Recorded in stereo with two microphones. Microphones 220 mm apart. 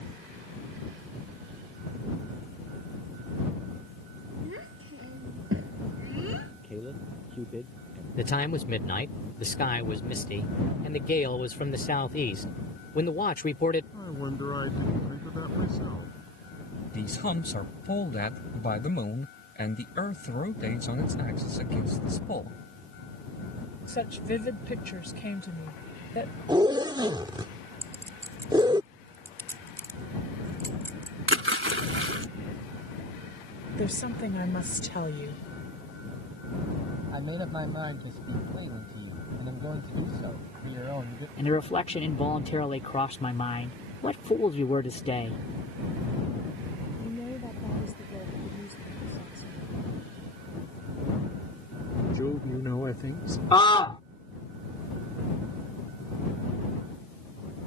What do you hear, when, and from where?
4.5 s a child speaking: 75° right (ahead or behind)
6.5 s a man speaking: centre (ahead or behind)
8.2 s a man speaking: 40° left (ahead or behind)
13.9 s a man speaking: 20° left (ahead or behind)
16.9 s a man speaking: 45° left (ahead or behind)
23.9 s a woman speaking: 45° left (ahead or behind)
26.5 s a zipper: 20° right (ahead or behind)
27.8 s a clink: 10° left (ahead or behind)
31.3 s a splash: 70° right (ahead or behind)
33.8 s a woman speaking: 55° left (ahead or behind)
37.1 s a man speaking: 20° right (ahead or behind)
41.4 s a man speaking: 30° left (ahead or behind)
47.0 s a woman speaking: 10° left (ahead or behind)
52.1 s a man speaking: 15° left (ahead or behind)
53.5 s a scream: 20° left (ahead or behind)